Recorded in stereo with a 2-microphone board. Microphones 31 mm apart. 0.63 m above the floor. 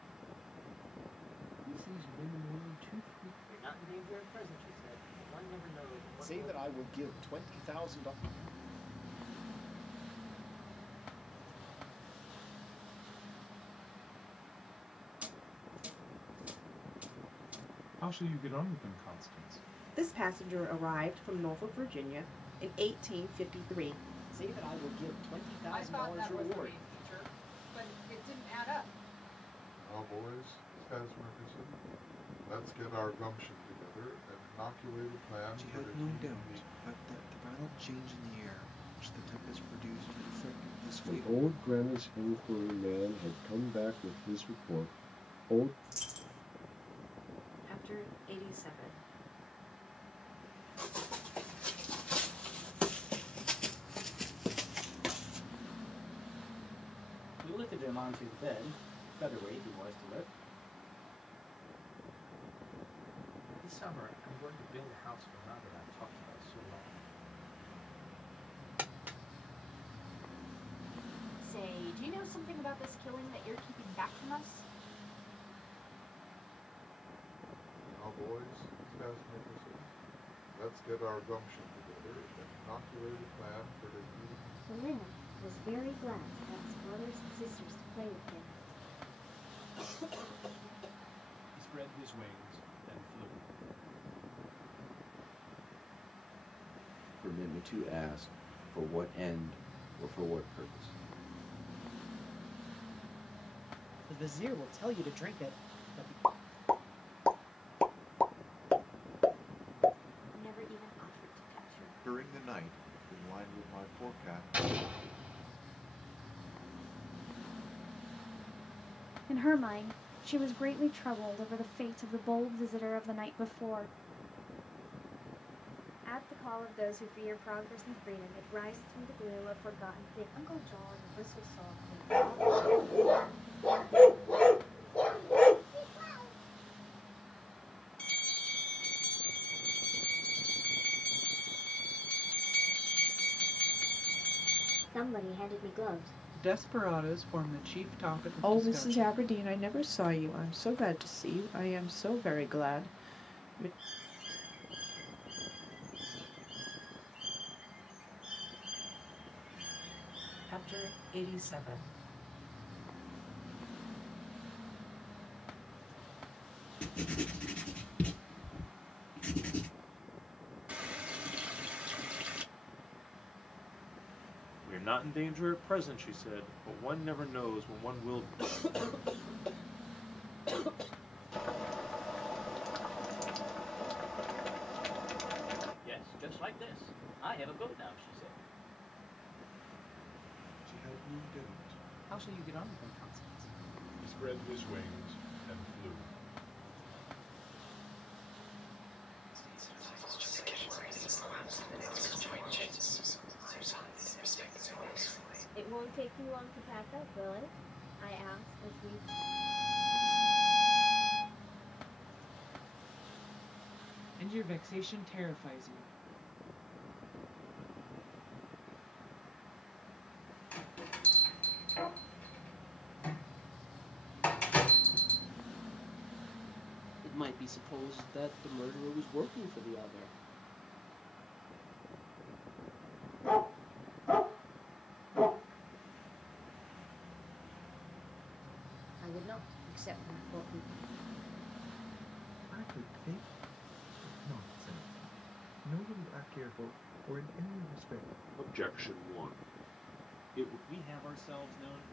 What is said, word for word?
Lucy's been only too quick. You're not in danger at present, she said. One never knows. What Say that I will give twenty thousand dollars. How shall you get on with them, Constance? This passenger arrived from Norfolk, Virginia in eighteen fifty-three. Say that I will give twenty thousand dollars reward. I thought that was the main feature, but it, it didn't add up. Now, boys, says Murchison, let's get our gumption together and inoculate a plan. She had no doubt but that the violent change in the air which the tempest produced would frighten his fleet. When old Granny's inquiry man had come back with his report, old... Chapter eighty-seven. We lifted him onto the bed, featherweight he was to lift. This summer, I'm going to build a house for Mother I've talked about so long. Say, do you know something about this killing that you're keeping back from us? Now, boys, says Murchison, let's get our gumption together and inoculate a plan for defeating... Selena was very glad to have his brothers and sisters to play with him. He spread his wings and flew. Permit me to ask, for what end or for what purpose? The vizier will tell you to drink it, but be... Never even offered to capture. During the night, in line with my forecast... In her mind, she was greatly troubled over the fate of the bold visitor of the night before. At the call of those who fear progress and freedom, it rises from the gloom of forgotten things. Uncle John whistled softly. Somebody handed me gloves. Desperados form the chief topic of oh, discussion. Oh, Missus Aberdeen, I never saw you. I'm so glad to see you. I am so very glad. It Chapter eighty-seven. We are not in danger at present, she said, but one never knows when one will... Yes, just like this. I have a boat now, she said. She had no doubt. How shall you get on with them, Constance? He spread his wings and flew. It won't take too long to pack up, will it? I asked as we... And your vexation terrifies you. It might be supposed that the murderer was working for the other. I would not, except my poor people. I could take nonsense. Nobody back here for, or in any respect. Objection one. It would we have ourselves known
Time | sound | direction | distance
1.7 | a man speaking | 50° right (ahead or behind) | 1.0 m
3.5 | a man speaking | 50° left (ahead or behind) | 1.3 m
6.2 | a man speaking | 5° right (ahead or behind) | 0.7 m
8.2 | a cupboard door | 85° left | 1.8 m
15.2 | a dropped coin | 55° right (ahead or behind) | 0.8 m
18.0 | a man speaking | 15° left (ahead or behind) | 0.7 m
20.0 | a woman speaking | 35° right (ahead or behind) | 0.7 m
24.3 | a man speaking | 20° left (ahead or behind) | 0.9 m
25.7 | a woman speaking | 60° left (ahead or behind) | 2 m
29.8 | a man speaking | 55° left (ahead or behind) | 2 m
35.6 | a man speaking | 10° left (ahead or behind) | 0.6 m
41.0 | a man speaking | 20° right (ahead or behind) | 0.5 m
45.8 | a dropped coin | 25° right (ahead or behind) | 0.9 m
47.6 | a woman speaking | 60° left (ahead or behind) | 1.8 m
50.8 | running footsteps | 40° left (ahead or behind) | 1.8 m
57.4 | a man speaking | 25° right (ahead or behind) | 1.2 m
63.6 | a man speaking | 20° left (ahead or behind) | 1.8 m
68.8 | crumpling | 80° right | 0.7 m
71.4 | a woman speaking | 55° left (ahead or behind) | 2 m
77.9 | a man speaking | 60° left (ahead or behind) | 2 m
84.7 | a woman speaking | 35° left (ahead or behind) | 1.3 m
89.8 | a cough | centre (ahead or behind) | 1.3 m
91.5 | a man speaking | 40° right (ahead or behind) | 1.1 m
97.2 | a man speaking | 15° right (ahead or behind) | 1.0 m
104.1 | a man speaking | 5° right (ahead or behind) | 0.5 m
106.2 | a pop | 40° left (ahead or behind) | 0.7 m
110.3 | a woman speaking | 55° left (ahead or behind) | 1.8 m
112.0 | a man speaking | 10° left (ahead or behind) | 0.7 m
114.5 | an explosion | 55° right (ahead or behind) | 1.1 m
119.3 | a woman speaking | 10° left (ahead or behind) | 0.5 m
126.0 | a woman speaking | 40° left (ahead or behind) | 0.7 m
130.3 | a woman speaking | 45° left (ahead or behind) | 2 m
132.1 | a dog barking | 45° left (ahead or behind) | 1.6 m
135.7 | a child speaking | 50° left (ahead or behind) | 0.7 m
138.0 | a bell | 50° left (ahead or behind) | 1.5 m
144.9 | a woman speaking | 20° right (ahead or behind) | 0.9 m
146.3 | a woman speaking | 30° right (ahead or behind) | 0.6 m
148.4 | a woman speaking | centre (ahead or behind) | 0.5 m
153.8 | a bird | 30° right (ahead or behind) | 0.9 m
160.5 | a woman speaking | 40° left (ahead or behind) | 2.5 m
166.8 | writing | 45° left (ahead or behind) | 1.5 m
170.7 | a running tap | 50° right (ahead or behind) | 0.8 m
174.7 | a man speaking | 30° left (ahead or behind) | 0.7 m
178.4 | a cough | 25° left (ahead or behind) | 0.5 m
181.3 | boiling | 15° left (ahead or behind) | 1.1 m
185.8 | a man speaking | 45° left (ahead or behind) | 1.7 m
190.7 | a man speaking | 20° right (ahead or behind) | 1.5 m
192.1 | a man speaking | 30° left (ahead or behind) | 0.7 m
194.0 | a man speaking | 35° left (ahead or behind) | 2 m
199.3 | whispering | 40° left (ahead or behind) | 2 m
205.6 | a woman speaking | 40° left (ahead or behind) | 1.1 m
209.1 | a violin | 5° left (ahead or behind) | 0.5 m
214.2 | a woman speaking | centre (ahead or behind) | 0.8 m
220.5 | a bell | 60° left (ahead or behind) | 0.9 m
227.0 | a woman speaking | 20° left (ahead or behind) | 0.7 m
233.2 | a dog barking | 35° left (ahead or behind) | 1.8 m
239.0 | a woman speaking | 40° right (ahead or behind) | 0.9 m
242.5 | a man speaking | 45° right (ahead or behind) | 0.9 m
248.4 | a man speaking | 40° left (ahead or behind) | 1.0 m
250.7 | a man speaking | 25° left (ahead or behind) | 0.6 m